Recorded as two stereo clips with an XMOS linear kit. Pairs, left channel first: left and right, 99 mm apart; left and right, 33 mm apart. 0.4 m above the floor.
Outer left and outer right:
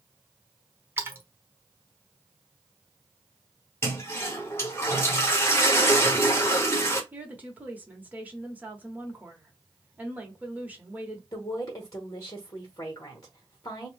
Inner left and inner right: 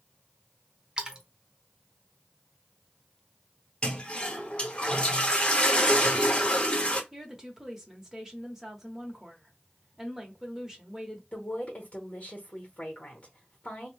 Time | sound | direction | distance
1.0 | a splash | 25° right (ahead or behind) | 0.9 m
3.8 | a toilet flushing | 25° left (ahead or behind) | 1.0 m
7.1 | a woman speaking | 15° right (ahead or behind) | 1.1 m
11.3 | a woman speaking | 35° left (ahead or behind) | 1.0 m